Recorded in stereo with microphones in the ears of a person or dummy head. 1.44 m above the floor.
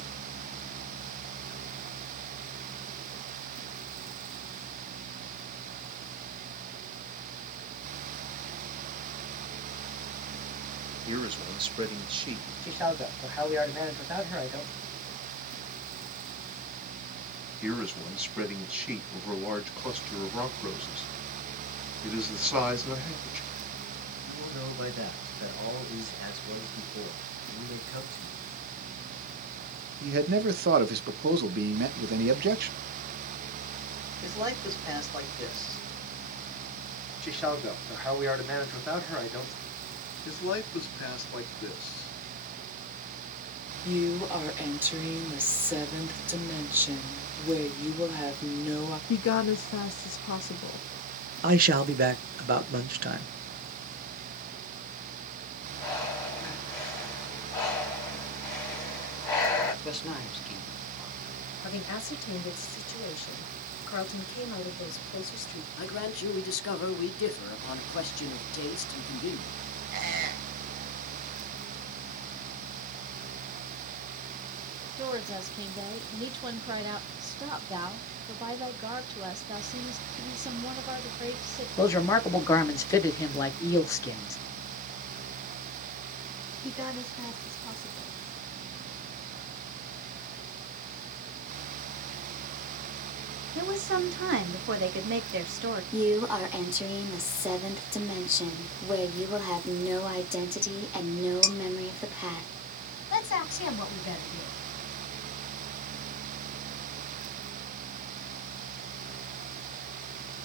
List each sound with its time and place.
11.1 s a man speaking: 35° right (ahead or behind), 0.8 m
12.6 s a man speaking: 20° right (ahead or behind), 1.6 m
17.6 s a man speaking: 15° right (ahead or behind), 1.6 m
24.3 s a man speaking: 60° right (ahead or behind), 1.1 m
30.0 s a man speaking: 65° right (ahead or behind), 0.6 m
34.2 s a man speaking: 30° right (ahead or behind), 1.4 m
37.2 s a man speaking: 10° right (ahead or behind), 1.4 m
40.2 s a man speaking: 80° left, 1.2 m
43.8 s a woman speaking: 20° right (ahead or behind), 1.3 m
49.1 s a woman speaking: 80° left, 0.5 m
51.4 s a man speaking: 50° right (ahead or behind), 0.6 m
55.7 s breathing: 20° left (ahead or behind), 1.2 m
59.8 s a man speaking: 10° right (ahead or behind), 1.2 m
61.6 s a woman speaking: 70° left (ahead or behind), 1.2 m
65.8 s a man speaking: 65° left (ahead or behind), 0.8 m
69.9 s a squeak: 55° right (ahead or behind), 0.6 m
75.0 s a woman speaking: 30° right (ahead or behind), 0.6 m
81.8 s a man speaking: 10° left (ahead or behind), 0.8 m
86.6 s a woman speaking: 20° right (ahead or behind), 1.6 m
93.5 s a woman speaking: 50° right (ahead or behind), 0.5 m
95.9 s a woman speaking: 5° right (ahead or behind), 0.9 m
101.4 s dishes clattering: 20° right (ahead or behind), 1.4 m
103.1 s a woman speaking: 70° left (ahead or behind), 1.4 m